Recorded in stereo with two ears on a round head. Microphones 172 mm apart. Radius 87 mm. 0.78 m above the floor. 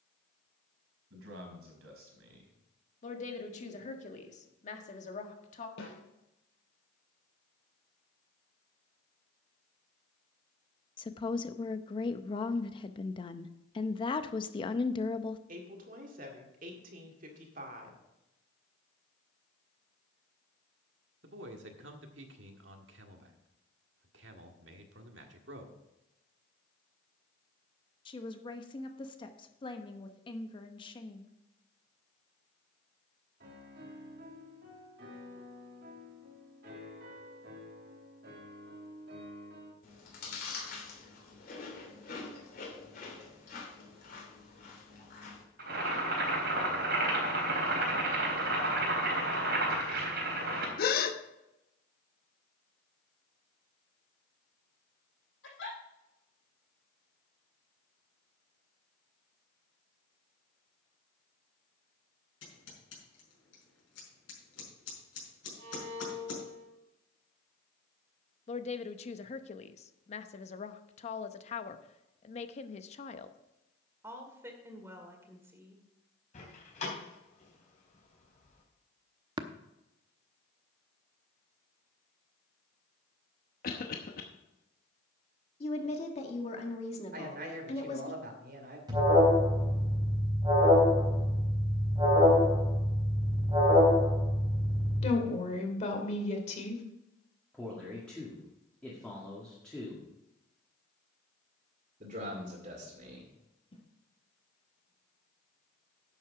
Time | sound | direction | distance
1.1 | a man speaking | 85° right | 4.5 m
3.0 | a woman speaking | 40° left (ahead or behind) | 1.6 m
5.8 | a snare drum | 70° left (ahead or behind) | 4.5 m
11.0 | a woman speaking | 25° left (ahead or behind) | 0.6 m
15.5 | a woman speaking | 45° right (ahead or behind) | 2.0 m
21.2 | a man speaking | 75° right (ahead or behind) | 1.6 m
28.1 | a woman speaking | 25° left (ahead or behind) | 1.0 m
33.4 | a piano | 55° right (ahead or behind) | 2 m
39.8 | chewing | 50° left (ahead or behind) | 3 m
45.6 | boiling | 65° right (ahead or behind) | 4 m
50.8 | a gasp | 55° left (ahead or behind) | 0.8 m
55.4 | a giggle | 80° left | 6 m
62.4 | scissors | 85° left | 5.5 m
65.6 | a violin | 70° right (ahead or behind) | 4.5 m
68.5 | a woman speaking | 35° left (ahead or behind) | 0.7 m
74.0 | a woman speaking | 15° right (ahead or behind) | 2 m
76.3 | a door slam | 40° left (ahead or behind) | 4 m
79.4 | tapping | 20° right (ahead or behind) | 0.7 m
83.6 | a cough | 50° left (ahead or behind) | 0.9 m
85.6 | a woman speaking | 35° left (ahead or behind) | 1.9 m
87.1 | a man speaking | 60° right (ahead or behind) | 3 m
88.9 | an alarm | 25° right (ahead or behind) | 4 m
95.0 | a woman speaking | 40° left (ahead or behind) | 2.5 m
97.5 | a man speaking | 5° left (ahead or behind) | 1.9 m
102.0 | a man speaking | 45° right (ahead or behind) | 2 m
103.7 | a whoosh | 30° left (ahead or behind) | 2.5 m